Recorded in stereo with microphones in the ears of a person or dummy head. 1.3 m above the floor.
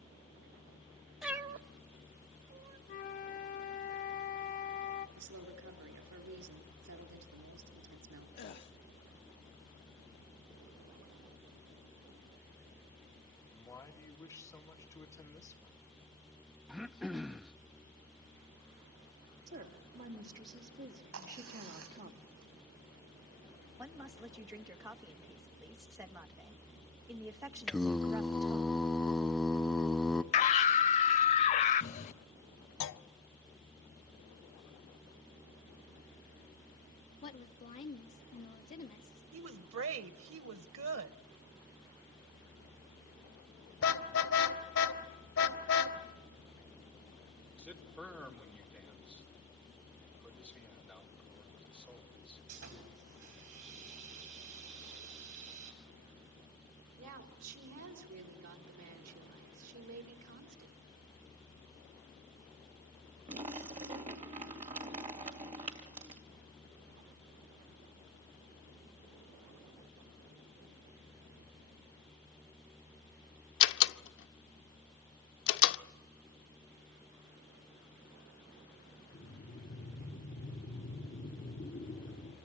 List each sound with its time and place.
1.2 s a cat meowing: centre (ahead or behind), 0.6 m; by 2.8 s 45° right (ahead or behind), 1.8 m
2.9 s a flute: 45° left (ahead or behind), 0.9 m
5.2 s a woman speaking: 80° right, 3 m
8.4 s a gasp: 55° left (ahead or behind), 1.3 m
13.5 s a man speaking: 20° left (ahead or behind), 2.5 m
16.7 s throat clearing: centre (ahead or behind), 0.6 m
19.5 s a woman speaking: 45° right (ahead or behind), 3 m
21.1 s a crack: 80° right, 7.5 m
23.8 s a woman speaking: 10° right (ahead or behind), 1.2 m
27.7 s singing: 5° left (ahead or behind), 0.7 m
30.3 s a scream: 35° left (ahead or behind), 0.7 m
32.8 s a clunk: 75° left (ahead or behind), 1.0 m
37.2 s a woman speaking: 35° left (ahead or behind), 1.1 m
39.3 s a woman speaking: 75° right (ahead or behind), 1.2 m
43.8 s a car horn: 75° left (ahead or behind), 2.5 m
47.6 s a man speaking: centre (ahead or behind), 3.5 m
52.5 s sawing: 60° right (ahead or behind), 8 m
57.0 s a woman speaking: 75° right (ahead or behind), 3.5 m
63.3 s a splash: 30° right (ahead or behind), 2 m
73.6 s a door slam: 60° left (ahead or behind), 0.9 m
79.1 s breathing: 35° left (ahead or behind), 1.8 m